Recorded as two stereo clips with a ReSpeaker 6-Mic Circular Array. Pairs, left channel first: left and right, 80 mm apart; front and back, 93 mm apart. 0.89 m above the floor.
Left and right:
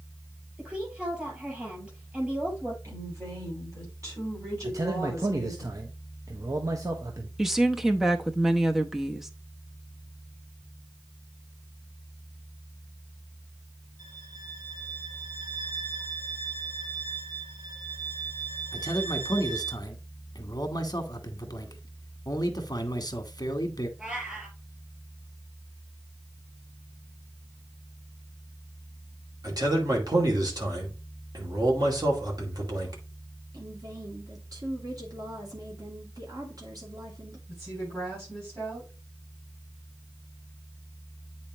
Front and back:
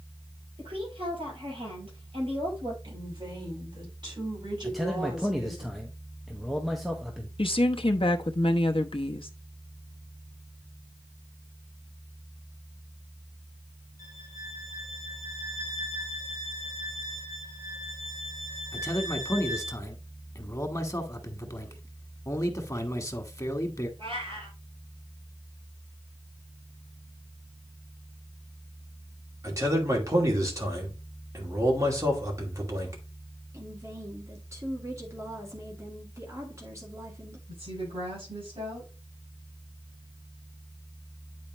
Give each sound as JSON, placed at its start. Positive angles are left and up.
{"t": 0.6, "sound": "a woman speaking", "azimuth_deg": -165, "distance_m": 6.5}
{"t": 2.8, "sound": "a woman speaking", "azimuth_deg": -140, "distance_m": 5.0}
{"t": 4.6, "sound": "a man speaking", "azimuth_deg": -90, "distance_m": 0.9}
{"t": 7.4, "sound": "a woman speaking", "azimuth_deg": -5, "distance_m": 0.8}
{"t": 14.0, "sound": "a violin", "azimuth_deg": -125, "distance_m": 5.5}
{"t": 18.7, "sound": "a man speaking", "azimuth_deg": 55, "distance_m": 1.1}
{"t": 24.0, "sound": "a cat meowing", "azimuth_deg": -170, "distance_m": 3.5}
{"t": 29.4, "sound": "a man speaking", "azimuth_deg": -125, "distance_m": 2.5}
{"t": 33.5, "sound": "a woman speaking", "azimuth_deg": -125, "distance_m": 2.5}
{"t": 37.5, "sound": "a woman speaking", "azimuth_deg": -150, "distance_m": 6.0}